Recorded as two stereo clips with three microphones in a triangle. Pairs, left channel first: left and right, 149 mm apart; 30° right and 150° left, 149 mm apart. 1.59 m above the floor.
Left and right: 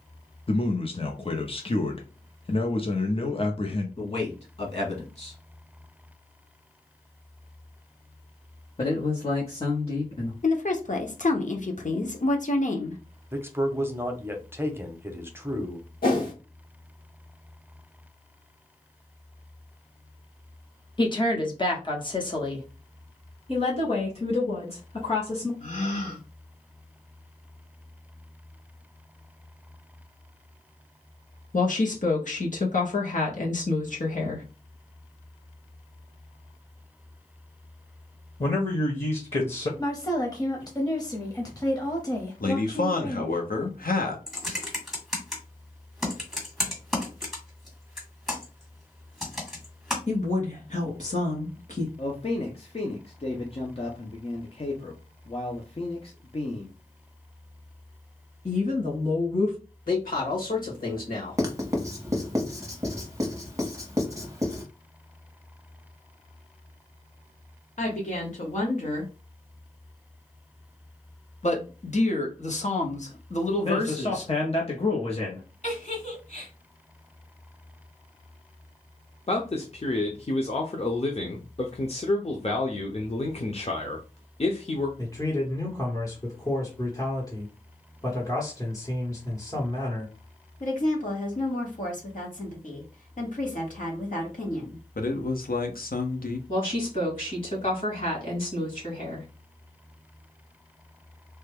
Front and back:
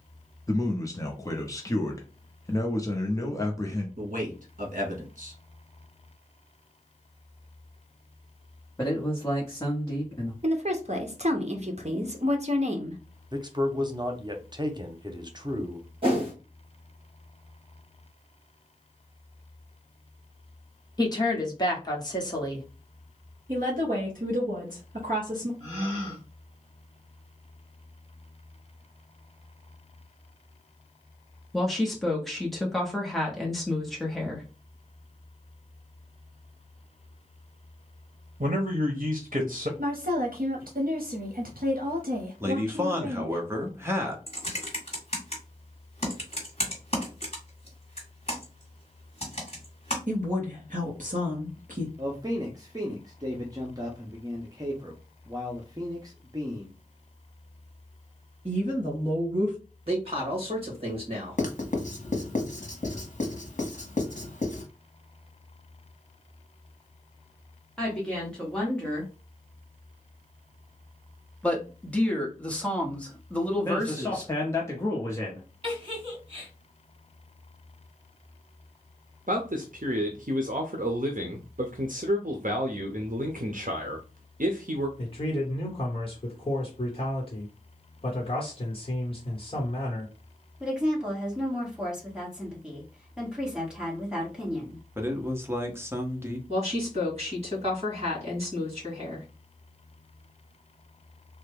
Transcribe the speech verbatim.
The moon was now quite obscured, and I was under no apprehension. The weight of evidence. But it was like some deep in... In the first place, tell me, if you please, what's your name? Vicksburg was not yet taken, it is true. He turned his back on Cicely. He led the way through the woods, across a small... While she spoke, she took off her hat and smoothed her hair. Whenever your yeast gets... Marcella came up to the nursery and played all day. Lady Fawn, however, had... It would help some keep... Oh, Phoenix, Phoenix! David jumped up and began to caper, while the Phoenix beamed. Even the low roof... They pot all sorts of things now. I began to wonder. But, dear, the songs, the little There's verses... There's the saucepan that the gruel was in. About this period, he was offered a living of considerable value in Lincolnshire, if he were... They treated newcomers with coarse brutality, but Augustine seems in some manner... But example has no more force without sympathy than precept had without opinion. But it was like some deep... While she spoke, she took off her hat and smoothed her hair.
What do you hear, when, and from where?
0.5 s a man speaking: 35° left, 0.6 m
4.0 s a man speaking: 125° left, 1.4 m
8.8 s a man speaking: 40° left, 0.8 m
10.4 s a woman speaking: 115° left, 0.7 m
13.3 s a man speaking: 160° right, 0.6 m
16.0 s a whoosh: 100° left, 2 m
21.0 s a woman speaking: 30° left, 0.9 m
23.5 s a woman speaking: 125° left, 1.6 m
25.6 s a gasp: 115° left, 2.5 m
31.5 s a woman speaking: 60° left, 0.8 m
38.4 s a man speaking: 130° left, 0.8 m
39.8 s a woman speaking: 155° left, 0.6 m
42.4 s a man speaking: 80° left, 0.9 m
44.3 s typing on a keyboard: straight ahead, 1.6 m
50.1 s a woman speaking: 120° left, 2.0 m
52.0 s a man speaking: 100° left, 0.6 m
58.5 s a woman speaking: 115° left, 2.5 m
59.9 s a man speaking: 105° left, 1.7 m
61.4 s writing: 25° right, 0.9 m
67.8 s a woman speaking: 55° left, 1.2 m
71.4 s a man speaking: 50° left, 0.9 m
73.7 s a man speaking: 40° left, 0.7 m
75.6 s a giggle: 105° left, 2 m
79.3 s a man speaking: 130° left, 0.5 m
85.0 s a man speaking: 25° left, 1.0 m
90.6 s a woman speaking: 65° left, 1.3 m
95.0 s a man speaking: 80° left, 0.7 m
96.5 s a woman speaking: 110° left, 2 m